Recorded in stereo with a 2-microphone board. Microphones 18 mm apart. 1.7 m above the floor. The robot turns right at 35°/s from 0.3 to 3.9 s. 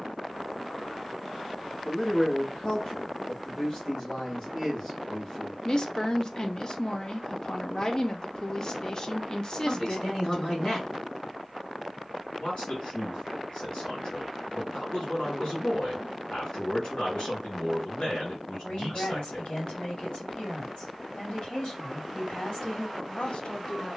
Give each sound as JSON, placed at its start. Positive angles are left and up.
{"t": 1.9, "sound": "a man speaking", "azimuth_deg": 70, "distance_m": 1.0}
{"t": 5.7, "sound": "a woman speaking", "side_deg": 40, "distance_m": 0.6}
{"t": 9.7, "sound": "a man speaking", "side_deg": 55, "distance_m": 1.1}
{"t": 12.4, "sound": "a man speaking", "side_deg": 85, "distance_m": 1.9}
{"t": 18.6, "sound": "a woman speaking", "side_deg": 70, "distance_m": 2.0}
{"t": 23.0, "sound": "a woman speaking", "side_deg": 65, "distance_m": 0.7}